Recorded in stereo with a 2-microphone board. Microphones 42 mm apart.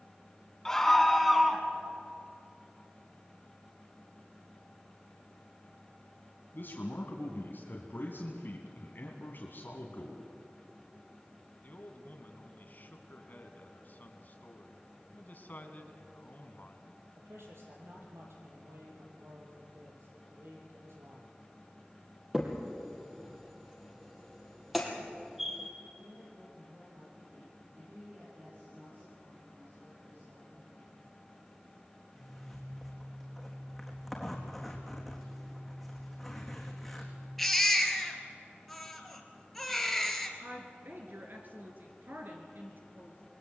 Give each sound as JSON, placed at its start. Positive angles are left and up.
{"t": 0.7, "sound": "a scream", "side_deg": 10, "distance_m": 2.5}
{"t": 6.5, "sound": "a man speaking", "side_deg": 50, "distance_m": 2.0}
{"t": 11.6, "sound": "a man speaking", "side_deg": 45, "distance_m": 2.5}
{"t": 17.2, "sound": "a man speaking", "side_deg": -75, "distance_m": 6.5}
{"t": 22.3, "sound": "a crack", "side_deg": -5, "distance_m": 3.5}
{"t": 25.9, "sound": "a woman speaking", "side_deg": -65, "distance_m": 9.5}
{"t": 32.1, "sound": "a zipper", "side_deg": 0, "distance_m": 3.5}
{"t": 37.4, "sound": "a baby crying", "side_deg": 5, "distance_m": 2.5}
{"t": 40.4, "sound": "a woman speaking", "side_deg": -50, "distance_m": 3.0}